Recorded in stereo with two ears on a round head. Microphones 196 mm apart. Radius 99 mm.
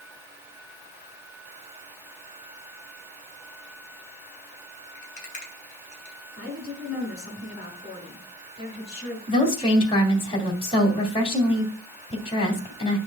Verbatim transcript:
I did remember something about forty. There had sure... Those strange garments had looked so refreshingly picturesque, and I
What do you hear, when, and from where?
5.0 s a rattle: 35° left (ahead or behind), 3 m
6.4 s a woman speaking: 25° left (ahead or behind), 5.5 m
9.3 s a woman speaking: 25° left (ahead or behind), 2.5 m